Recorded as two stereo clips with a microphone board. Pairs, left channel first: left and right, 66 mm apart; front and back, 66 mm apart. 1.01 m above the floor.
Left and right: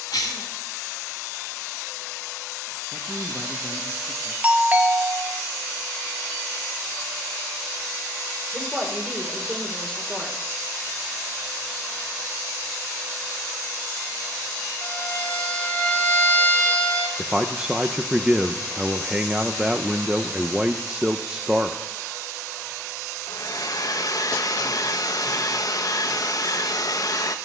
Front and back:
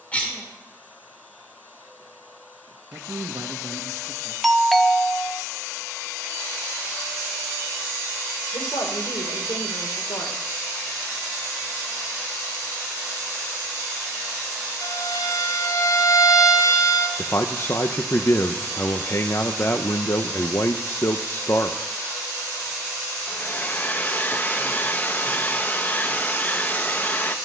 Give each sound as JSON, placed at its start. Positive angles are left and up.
{"t": 0.1, "sound": "a cough", "azimuth_deg": 70, "distance_m": 4.0}
{"t": 2.9, "sound": "a man speaking", "azimuth_deg": 165, "distance_m": 1.4}
{"t": 4.4, "sound": "a doorbell", "azimuth_deg": -90, "distance_m": 0.7}
{"t": 8.5, "sound": "a woman speaking", "azimuth_deg": 0, "distance_m": 3.5}
{"t": 14.8, "sound": "a violin", "azimuth_deg": 20, "distance_m": 2.5}
{"t": 17.2, "sound": "a man speaking", "azimuth_deg": -20, "distance_m": 0.8}
{"t": 23.3, "sound": "a hair dryer", "azimuth_deg": 60, "distance_m": 0.7}